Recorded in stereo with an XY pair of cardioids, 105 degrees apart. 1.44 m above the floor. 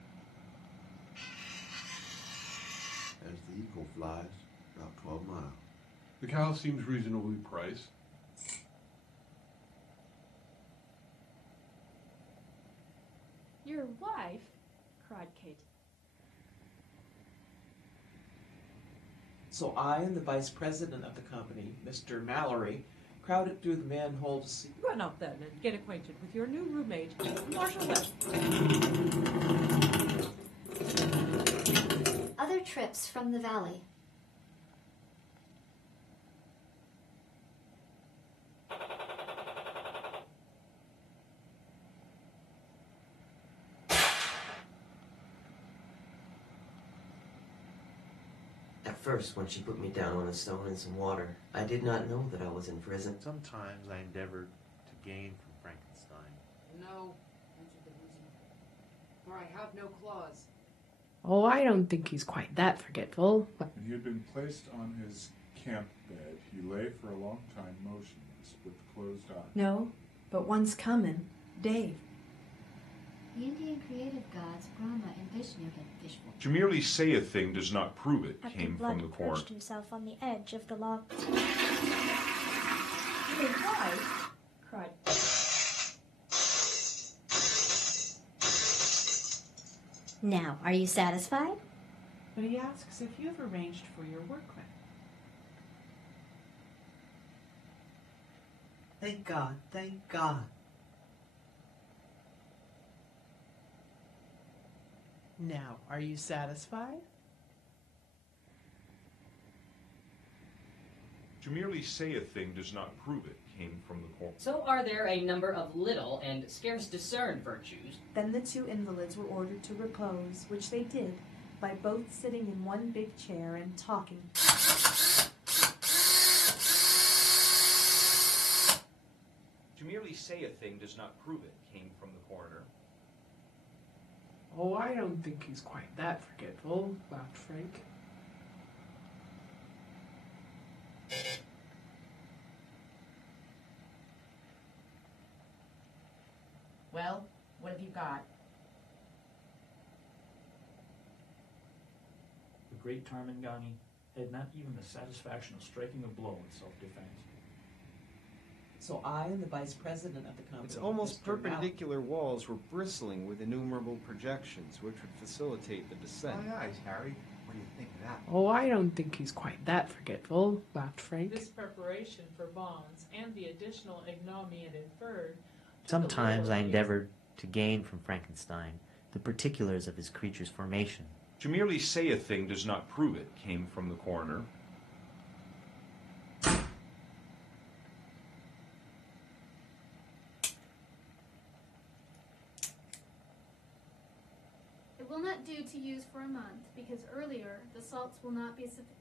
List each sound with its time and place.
1.1 s cutlery clinking: 10° left, 1.7 m
3.2 s a man speaking: 60° left, 0.9 m
6.2 s a man speaking: 20° left, 1.1 m
8.4 s a crack: 10° left, 1.9 m
13.7 s a woman speaking: 30° right, 0.7 m
19.5 s a woman speaking: 60° left, 1.3 m
24.8 s a woman speaking: 45° right, 0.6 m
27.2 s dripping: 55° left, 1.2 m
32.4 s a woman speaking: 15° left, 1.3 m
38.7 s a gunshot: 70° left, 1.8 m
43.9 s a gunshot: 5° left, 1.2 m
48.9 s a man speaking: 60° left, 1.5 m
53.2 s a man speaking: 5° right, 0.9 m
56.7 s a woman speaking: 10° left, 1.4 m
61.2 s a woman speaking: 5° left, 0.5 m
63.8 s a man speaking: straight ahead, 1.4 m
69.5 s a woman speaking: straight ahead, 0.8 m
73.3 s a woman speaking: 15° left, 2 m
76.4 s a man speaking: 10° left, 0.9 m
78.4 s a woman speaking: 5° left, 0.7 m
81.1 s a toilet flushing: 65° right, 0.7 m
83.3 s a woman speaking: 35° right, 1.1 m
85.1 s breaking glass: 70° left, 1.8 m
90.2 s a woman speaking: 15° right, 0.7 m
92.4 s a woman speaking: 40° left, 0.8 m
99.0 s a man speaking: 65° left, 1.7 m
105.4 s a woman speaking: 25° left, 0.6 m
111.4 s a man speaking: 50° left, 0.9 m
114.4 s a man speaking: 65° left, 1.3 m
118.2 s a woman speaking: 65° left, 0.9 m
124.3 s a drill: 10° right, 1.2 m
129.8 s a man speaking: 60° right, 1.0 m
134.5 s a woman speaking: 20° left, 1.4 m
141.1 s a buzzer: 30° left, 1.1 m
146.9 s a woman speaking: 15° left, 2 m
152.7 s a man speaking: 35° left, 1.5 m
158.8 s a woman speaking: 40° right, 1.0 m
160.6 s a man speaking: 20° right, 0.6 m
166.2 s a man speaking: 10° left, 0.9 m
168.3 s a woman speaking: 20° left, 0.5 m
171.3 s a woman speaking: 50° left, 1.6 m
175.9 s a man speaking: 15° right, 0.6 m
181.4 s a man speaking: 15° right, 0.7 m
186.4 s a door slam: 35° right, 0.8 m
190.4 s a crack: 45° left, 0.7 m
195.0 s a woman speaking: 5° left, 1.4 m